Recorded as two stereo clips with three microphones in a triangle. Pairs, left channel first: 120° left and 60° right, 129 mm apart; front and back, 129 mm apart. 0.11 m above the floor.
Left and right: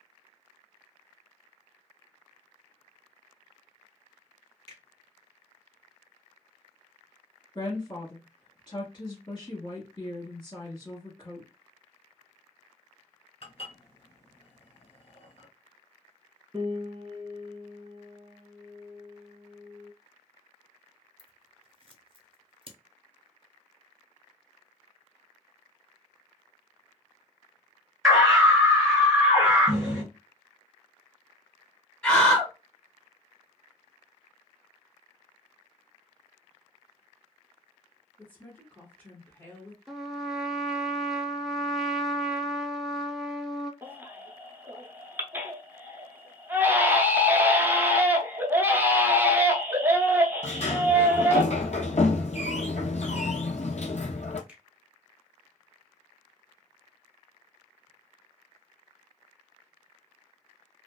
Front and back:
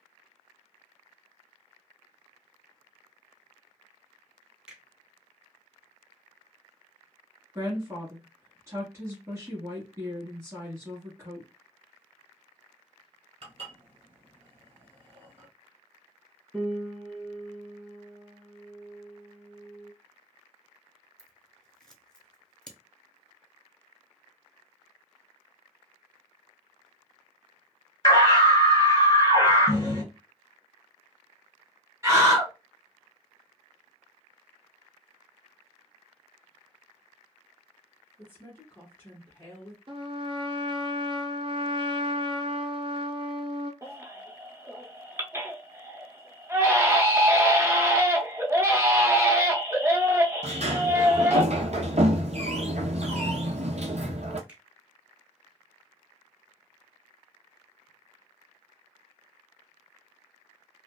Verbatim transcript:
Grandfather tucked his bushy white beard inside his overcoat. The Smedrikov turned pale with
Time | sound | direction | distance
4.7 | a finger snap | 105° left | 1.5 m
7.5 | a woman speaking | 125° left | 1.2 m
13.4 | dishes clattering | 150° left | 1.4 m
16.5 | a piano | 105° right | 1.6 m
21.2 | scissors | 80° right | 0.7 m
28.0 | a scream | 25° left | 1.7 m
32.0 | a scream | 175° right | 1.3 m
38.2 | a woman speaking | 50° left | 1.2 m
39.9 | a trumpet | 150° right | 0.6 m
43.8 | a baby crying | 125° right | 0.6 m
50.4 | a sliding door | 150° left | 0.6 m
54.5 | a finger snap | 120° right | 0.9 m